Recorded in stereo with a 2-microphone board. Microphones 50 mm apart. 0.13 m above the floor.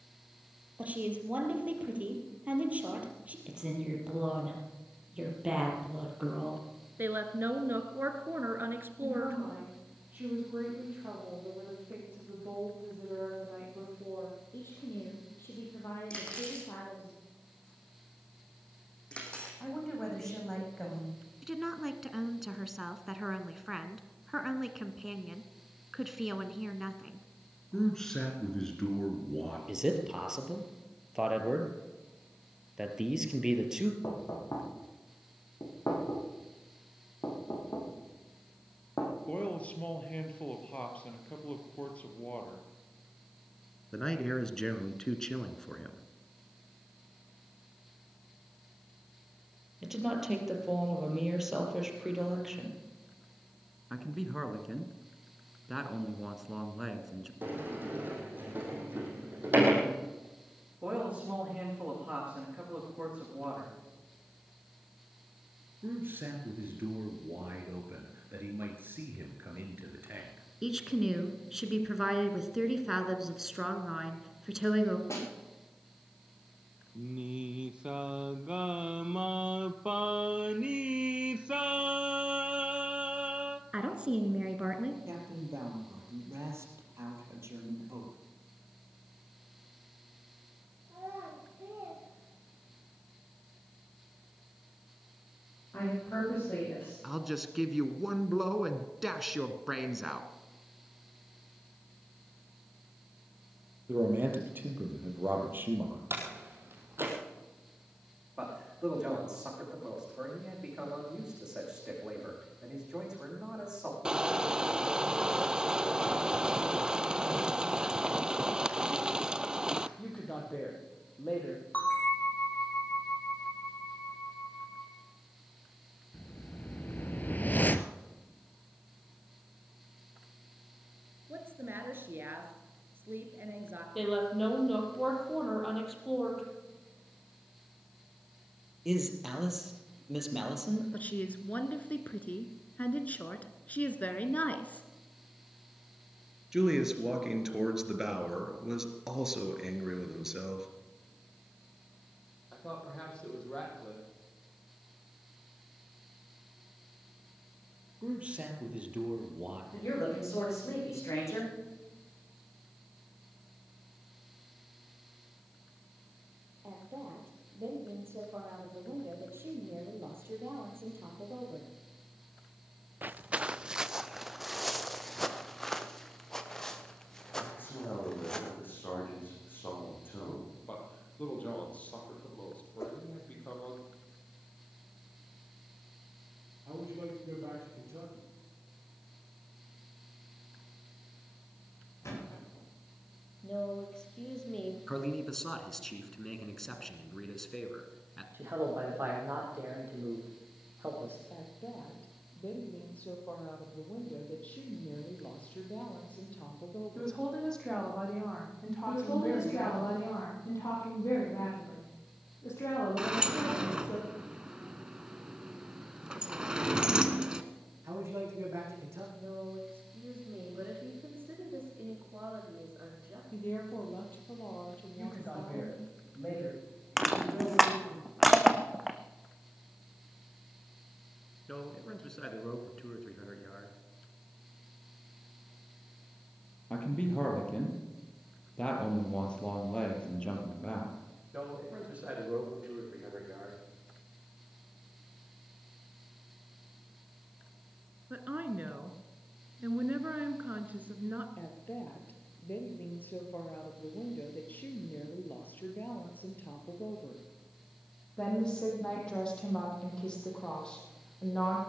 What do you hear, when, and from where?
0.8 s a woman speaking: 30° right (ahead or behind), 4 m
3.5 s a woman speaking: 15° right (ahead or behind), 3.5 m
7.0 s a woman speaking: 50° right (ahead or behind), 1.7 m
9.0 s a woman speaking: 40° right (ahead or behind), 5 m
14.5 s a woman speaking: 55° left (ahead or behind), 4 m
16.1 s cutlery clinking: 20° left (ahead or behind), 4 m
19.6 s a woman speaking: 10° left (ahead or behind), 7 m
21.4 s a woman speaking: 5° right (ahead or behind), 1.1 m
27.7 s a man speaking: 10° left (ahead or behind), 2 m
29.7 s a man speaking: 10° right (ahead or behind), 2.5 m
34.0 s knocking: 70° left (ahead or behind), 5.5 m
39.3 s a man speaking: 30° left (ahead or behind), 2.5 m
43.9 s a man speaking: 15° left (ahead or behind), 1.4 m
49.8 s a woman speaking: 5° right (ahead or behind), 4 m
53.9 s a man speaking: 5° right (ahead or behind), 1.5 m
57.4 s a sliding door: 45° right (ahead or behind), 5 m
60.8 s a man speaking: 30° right (ahead or behind), 7.5 m
65.8 s a man speaking: 50° right (ahead or behind), 2 m
70.6 s a woman speaking: 5° right (ahead or behind), 1.9 m
75.1 s a snare drum: 85° left, 7 m
77.0 s singing: 25° right (ahead or behind), 0.7 m
83.7 s a woman speaking: 20° right (ahead or behind), 1.7 m
85.1 s a man speaking: 65° right (ahead or behind), 3.5 m
90.9 s a child speaking: 45° right (ahead or behind), 2.5 m
95.7 s a woman speaking: 55° left (ahead or behind), 9.5 m
97.0 s a man speaking: 5° right (ahead or behind), 1.1 m
103.9 s a man speaking: 45° right (ahead or behind), 3 m
106.1 s a door slam: 55° right (ahead or behind), 3.5 m
108.4 s a man speaking: 15° right (ahead or behind), 7.5 m
114.0 s crushing: 15° right (ahead or behind), 0.6 m
120.0 s a man speaking: 20° left (ahead or behind), 4 m
121.7 s a bell: 35° left (ahead or behind), 4.5 m
126.1 s a whoosh: 40° left (ahead or behind), 0.8 m
131.3 s a woman speaking: 50° right (ahead or behind), 2.5 m
133.9 s a woman speaking: centre (ahead or behind), 4 m
138.8 s a man speaking: 5° right (ahead or behind), 3 m
140.9 s a woman speaking: 35° left (ahead or behind), 1.4 m
146.5 s a man speaking: 10° right (ahead or behind), 2.5 m
152.5 s a man speaking: 20° left (ahead or behind), 5.5 m
158.0 s a man speaking: 25° right (ahead or behind), 3.5 m
159.7 s a man speaking: 80° left, 9.5 m
166.6 s a woman speaking: 55° right (ahead or behind), 5 m
173.0 s footsteps: 40° right (ahead or behind), 0.5 m; by 178.4 s 15° left (ahead or behind), 3 m
177.4 s a man speaking: 45° left (ahead or behind), 8.5 m
180.7 s a man speaking: 30° left (ahead or behind), 4.5 m
182.8 s a whoosh: 80° left, 2.5 m
186.7 s a man speaking: 70° right (ahead or behind), 4.5 m
192.0 s a thud: 80° left, 10 m
193.4 s a woman speaking: 15° left (ahead or behind), 3.5 m
194.9 s a man speaking: 10° left (ahead or behind), 1.7 m
198.3 s a man speaking: 50° right (ahead or behind), 5.5 m
201.3 s a woman speaking: 30° left (ahead or behind), 4 m
206.9 s a woman speaking: 15° left (ahead or behind), 5 m
208.9 s a woman speaking: 75° left (ahead or behind), 5.5 m
213.0 s a sliding door: 20° right (ahead or behind), 1.1 m
217.8 s a man speaking: 70° right (ahead or behind), 6 m
219.2 s a woman speaking: 45° right (ahead or behind), 7 m
223.3 s a woman speaking: 40° left (ahead or behind), 3.5 m
224.9 s a man speaking: 10° left (ahead or behind), 7 m
227.0 s crushing: centre (ahead or behind), 1.3 m
231.5 s a man speaking: 10° left (ahead or behind), 1.8 m
236.7 s a man speaking: 20° left (ahead or behind), 3 m
241.3 s a man speaking: 25° right (ahead or behind), 7.5 m
248.1 s a woman speaking: 35° right (ahead or behind), 1.3 m
251.4 s a woman speaking: 40° left (ahead or behind), 3 m
258.2 s a woman speaking: 20° left (ahead or behind), 4.5 m